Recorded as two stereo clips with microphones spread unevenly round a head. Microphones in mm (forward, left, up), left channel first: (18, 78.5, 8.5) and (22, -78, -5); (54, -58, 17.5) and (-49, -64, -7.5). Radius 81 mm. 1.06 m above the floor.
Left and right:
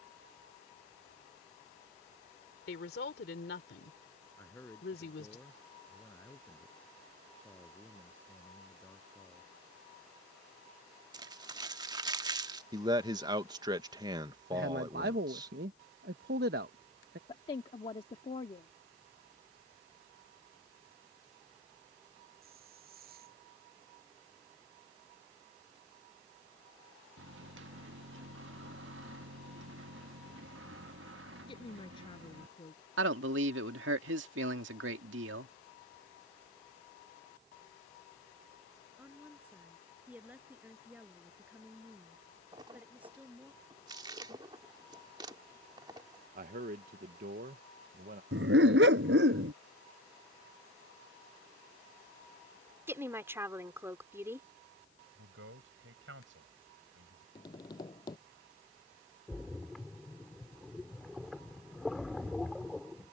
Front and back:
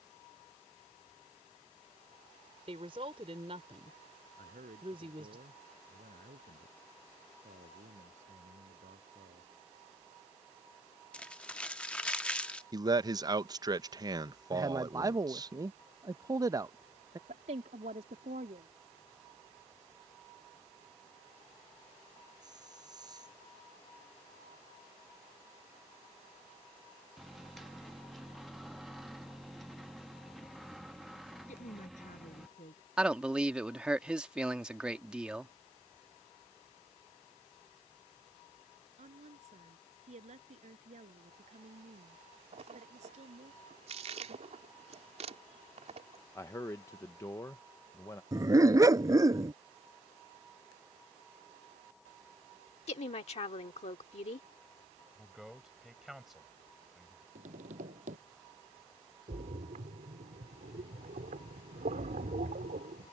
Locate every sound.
2.7 s a woman speaking: 125° left
4.4 s a man speaking: 170° left
11.1 s crumpling: 40° right
12.7 s a man speaking: 150° right
14.5 s a man speaking: 120° right
17.3 s a woman speaking: 155° left
22.4 s a hiss: 125° right
27.2 s a microwave: 90° right
31.5 s a woman speaking: 30° left
33.0 s a man speaking: 95° right
39.0 s a woman speaking: 170° right
42.5 s a splash: 155° right
46.4 s a man speaking: 65° right
48.3 s a dog barking: 115° right
52.9 s a woman speaking: 15° right
55.1 s a man speaking: 90° right
57.4 s tapping: 160° left
59.3 s a splash: straight behind